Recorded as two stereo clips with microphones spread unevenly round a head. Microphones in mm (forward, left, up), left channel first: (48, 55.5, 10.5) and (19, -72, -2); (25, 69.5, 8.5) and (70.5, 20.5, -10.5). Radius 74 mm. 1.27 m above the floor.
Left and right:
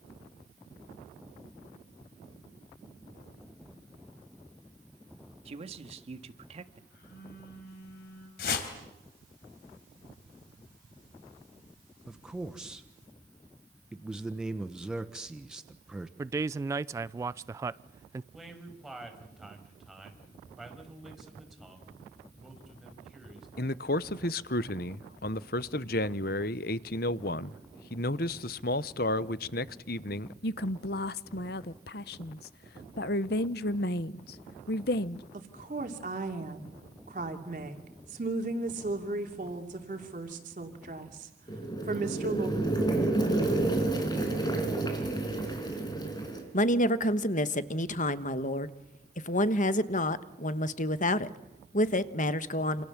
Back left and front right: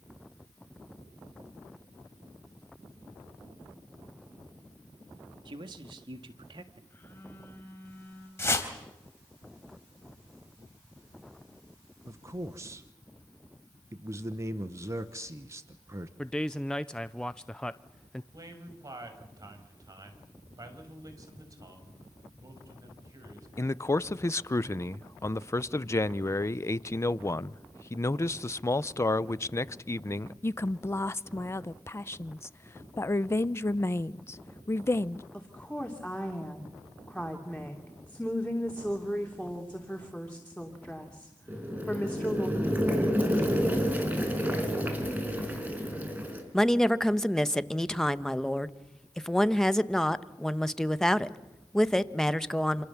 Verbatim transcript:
She wishes you to protect them. Of course. It was the name of Xerxes the Persian. For days and nights I have watched the hut, and Flame replied from time to time by little licks of the tongue, most of them curious. In the course of his scrutiny, on the first of January, eighteen oh one, he noticed the small star which next evening... You can blast my other passions, but revenge remains. Revenge. Of course I am, cried Meg, smoothing the silvery folds of her first silk dress. For Mister Lord. Money never comes amiss at any time, my lord. If one has it not, one must do without it. With it, matters go on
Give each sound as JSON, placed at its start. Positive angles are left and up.
{"t": 5.5, "sound": "a man speaking", "azimuth_deg": -60, "distance_m": 1.7}
{"t": 6.9, "sound": "a phone buzzing", "azimuth_deg": 75, "distance_m": 6.0}
{"t": 8.4, "sound": "a whoosh", "azimuth_deg": 90, "distance_m": 3.0}
{"t": 12.1, "sound": "a man speaking", "azimuth_deg": -20, "distance_m": 1.3}
{"t": 16.2, "sound": "a man speaking", "azimuth_deg": -125, "distance_m": 0.6}
{"t": 18.3, "sound": "a man speaking", "azimuth_deg": -15, "distance_m": 5.5}
{"t": 23.6, "sound": "a man speaking", "azimuth_deg": 80, "distance_m": 0.8}
{"t": 30.4, "sound": "a woman speaking", "azimuth_deg": 80, "distance_m": 0.6}
{"t": 35.3, "sound": "a woman speaking", "azimuth_deg": -145, "distance_m": 2.5}
{"t": 41.5, "sound": "boiling", "azimuth_deg": 20, "distance_m": 5.0}
{"t": 46.5, "sound": "a woman speaking", "azimuth_deg": 50, "distance_m": 1.3}